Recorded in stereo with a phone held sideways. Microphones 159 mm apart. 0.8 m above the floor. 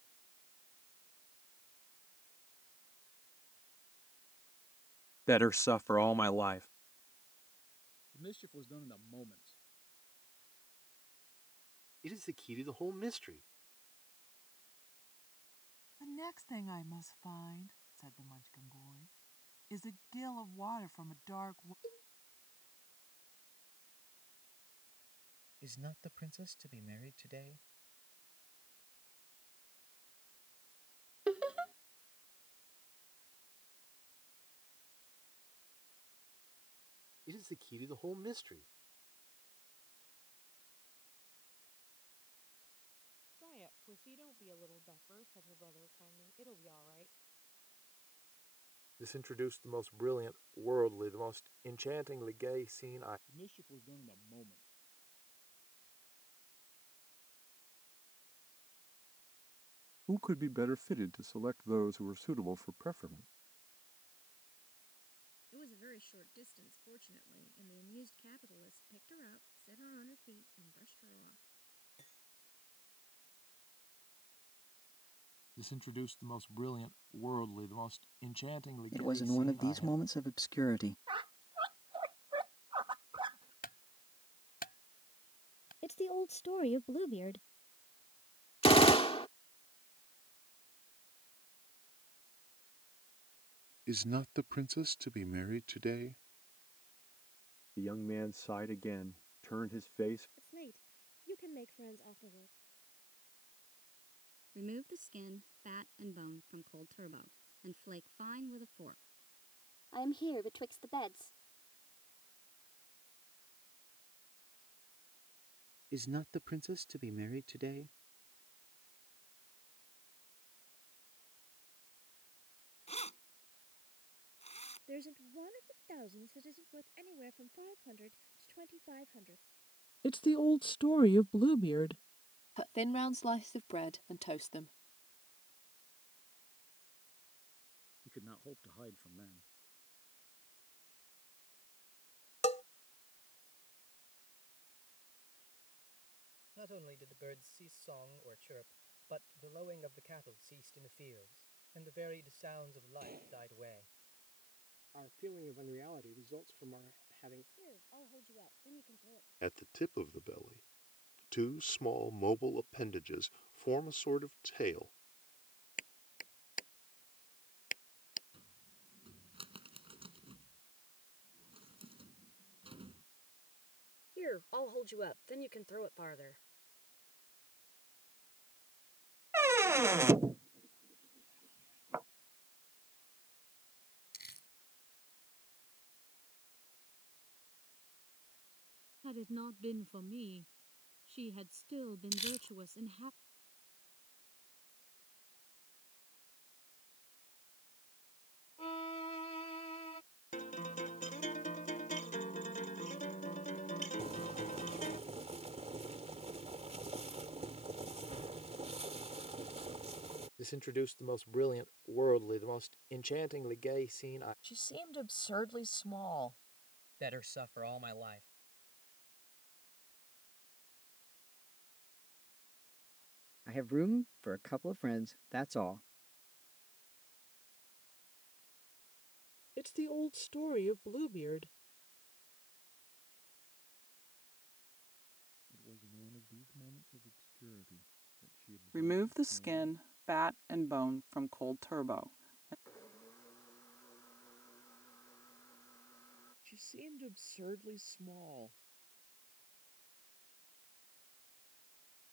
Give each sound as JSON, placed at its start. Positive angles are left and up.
{"t": 5.3, "sound": "a man speaking", "side_deg": 15}
{"t": 8.1, "sound": "a man speaking", "side_deg": 30}
{"t": 12.0, "sound": "a man speaking", "side_deg": -5}
{"t": 16.0, "sound": "a woman speaking", "side_deg": 20}
{"t": 21.8, "sound": "a cowbell", "side_deg": 65}
{"t": 25.6, "sound": "a man speaking", "side_deg": -75}
{"t": 31.3, "sound": "laughter", "side_deg": -5}
{"t": 37.3, "sound": "a man speaking", "side_deg": -25}
{"t": 43.4, "sound": "a woman speaking", "side_deg": 5}
{"t": 49.0, "sound": "a man speaking", "side_deg": -15}
{"t": 53.3, "sound": "a man speaking", "side_deg": 45}
{"t": 60.1, "sound": "a man speaking", "side_deg": -20}
{"t": 65.5, "sound": "a woman speaking", "side_deg": 65}
{"t": 72.0, "sound": "cutlery clinking", "side_deg": 45}
{"t": 75.6, "sound": "a man speaking", "side_deg": 35}
{"t": 78.9, "sound": "a man speaking", "side_deg": 25}
{"t": 81.1, "sound": "a squeak", "side_deg": -30}
{"t": 83.6, "sound": "a clunk", "side_deg": 70}
{"t": 85.8, "sound": "a woman speaking", "side_deg": 45}
{"t": 88.6, "sound": "a gunshot", "side_deg": 35}
{"t": 93.9, "sound": "a man speaking", "side_deg": -70}
{"t": 97.8, "sound": "a man speaking", "side_deg": 20}
{"t": 100.4, "sound": "a woman speaking", "side_deg": 75}
{"t": 104.5, "sound": "a woman speaking", "side_deg": -55}
{"t": 109.9, "sound": "a woman speaking", "side_deg": 30}
{"t": 115.9, "sound": "a man speaking", "side_deg": -80}
{"t": 122.9, "sound": "keys jangling", "side_deg": 40}
{"t": 124.9, "sound": "a woman speaking", "side_deg": -70}
{"t": 130.0, "sound": "a woman speaking", "side_deg": 30}
{"t": 132.6, "sound": "a woman speaking", "side_deg": 45}
{"t": 138.1, "sound": "a man speaking", "side_deg": 0}
{"t": 142.4, "sound": "a bell", "side_deg": 45}
{"t": 146.6, "sound": "a man speaking", "side_deg": -60}
{"t": 153.0, "sound": "a gunshot", "side_deg": -70}
{"t": 154.9, "sound": "a man speaking", "side_deg": -65}
{"t": 157.6, "sound": "a woman speaking", "side_deg": 65}
{"t": 159.4, "sound": "a man speaking", "side_deg": 55}
{"t": 165.8, "sound": "a clap", "side_deg": 55}
{"t": 168.3, "sound": "a cupboard door", "side_deg": -35}
{"t": 174.2, "sound": "a woman speaking", "side_deg": 75}
{"t": 179.3, "sound": "a squeak", "side_deg": -15}
{"t": 184.1, "sound": "crumpling", "side_deg": 85}
{"t": 189.0, "sound": "a woman speaking", "side_deg": -40}
{"t": 192.1, "sound": "crumpling", "side_deg": 45}
{"t": 198.6, "sound": "a violin", "side_deg": 40}
{"t": 200.3, "sound": "a guitar", "side_deg": 55}
{"t": 204.0, "sound": "boiling", "side_deg": -40}
{"t": 210.4, "sound": "a man speaking", "side_deg": 60}
{"t": 214.4, "sound": "a woman speaking", "side_deg": 30}
{"t": 217.0, "sound": "a man speaking", "side_deg": -80}
{"t": 223.5, "sound": "a man speaking", "side_deg": 0}
{"t": 229.6, "sound": "a woman speaking", "side_deg": 55}
{"t": 235.5, "sound": "a man speaking", "side_deg": 10}
{"t": 238.7, "sound": "a woman speaking", "side_deg": -20}
{"t": 242.7, "sound": "a blender", "side_deg": 20}
{"t": 246.4, "sound": "a woman speaking", "side_deg": -55}